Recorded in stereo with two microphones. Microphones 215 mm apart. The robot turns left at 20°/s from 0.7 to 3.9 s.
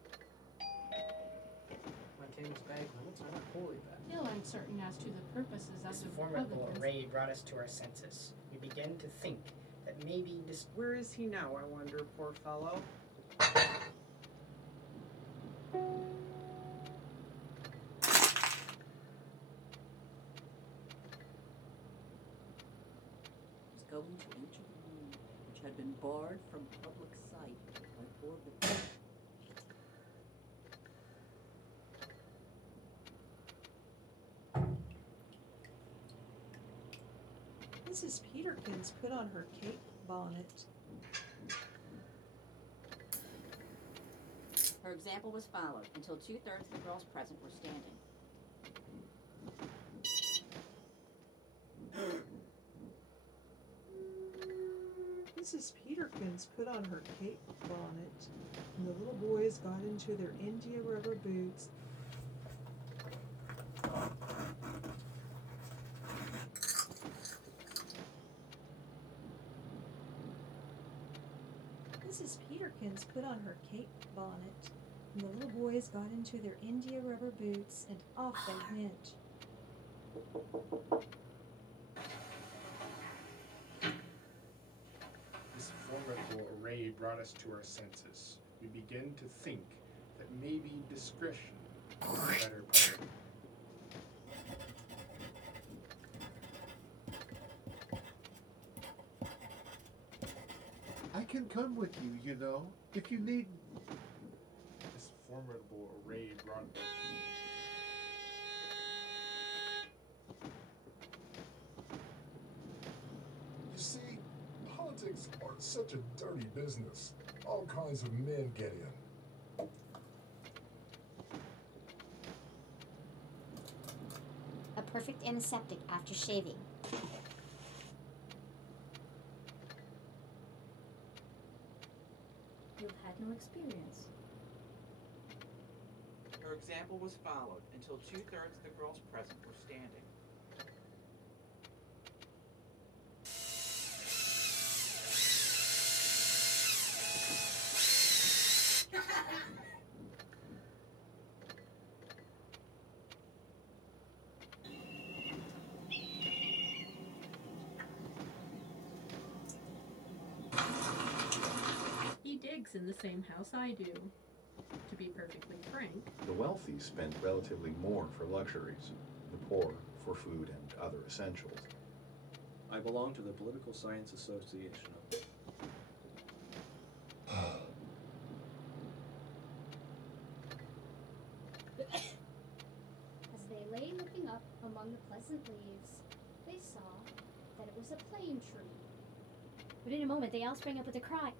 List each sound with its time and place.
0.6 s a doorbell: 25° right (ahead or behind), 1.5 m; by 1.7 s 40° right (ahead or behind), 1.5 m
2.2 s a man speaking: 170° left, 1.4 m; by 4.0 s 135° left, 1.4 m
4.1 s a woman speaking: 25° left (ahead or behind), 1.4 m
5.9 s a man speaking: 60° right (ahead or behind), 1.6 m
10.7 s a woman speaking: 5° right (ahead or behind), 1.3 m
13.4 s dishes clattering: 20° right (ahead or behind), 1.0 m
15.7 s a piano: 5° right (ahead or behind), 1.4 m
18.0 s crumpling: 10° right (ahead or behind), 0.9 m
23.7 s a woman speaking: 10° right (ahead or behind), 0.8 m
28.6 s a gunshot: 40° right (ahead or behind), 1.2 m
34.5 s dripping: 20° right (ahead or behind), 1.3 m
37.9 s a woman speaking: 25° right (ahead or behind), 0.8 m
41.0 s a squeak: 50° right (ahead or behind), 0.9 m
43.1 s a crack: 45° right (ahead or behind), 0.7 m
44.8 s a woman speaking: 20° left (ahead or behind), 0.9 m
50.0 s an alarm: 40° right (ahead or behind), 1.4 m
51.9 s a gasp: 30° right (ahead or behind), 0.7 m
53.9 s a clunk: 55° right (ahead or behind), 0.8 m
55.4 s a woman speaking: 15° left (ahead or behind), 0.6 m
61.8 s a zipper: 15° left (ahead or behind), 1.0 m
66.5 s chewing: 50° left (ahead or behind), 1.0 m
72.0 s a woman speaking: 25° right (ahead or behind), 0.7 m
78.3 s whispering: 10° left (ahead or behind), 1.1 m
80.2 s knocking: 35° right (ahead or behind), 1.0 m
82.0 s a sliding door: 45° left (ahead or behind), 1.1 m
85.5 s a man speaking: 50° right (ahead or behind), 1.5 m
92.0 s throat clearing: 60° right (ahead or behind), 1.1 m
94.3 s writing: 35° right (ahead or behind), 0.7 m
101.1 s a man speaking: 20° right (ahead or behind), 0.7 m
104.9 s a man speaking: 10° left (ahead or behind), 1.7 m
106.7 s a violin: 55° right (ahead or behind), 0.7 m
113.7 s a man speaking: 15° left (ahead or behind), 1.7 m
119.6 s dripping: 15° left (ahead or behind), 1.6 m
124.8 s a woman speaking: 25° left (ahead or behind), 0.5 m
126.8 s a splash: 30° right (ahead or behind), 0.5 m
132.8 s a woman speaking: 40° left (ahead or behind), 1.0 m
136.4 s a woman speaking: 45° right (ahead or behind), 1.1 m
143.2 s a drill: 50° right (ahead or behind), 1.2 m
148.9 s laughter: 45° left (ahead or behind), 0.6 m
154.6 s a bird: 30° left (ahead or behind), 1.2 m
160.5 s frying: 30° right (ahead or behind), 1.2 m
162.2 s a woman speaking: 55° left (ahead or behind), 0.9 m
166.2 s a man speaking: centre (ahead or behind), 1.3 m
172.7 s a man speaking: 50° right (ahead or behind), 1.1 m
175.1 s dishes clattering: 30° left (ahead or behind), 0.6 m
177.3 s breathing: 50° right (ahead or behind), 0.7 m
181.8 s a sneeze: 30° right (ahead or behind), 0.5 m
183.3 s a woman speaking: 25° right (ahead or behind), 0.7 m
189.8 s a woman speaking: 30° right (ahead or behind), 0.5 m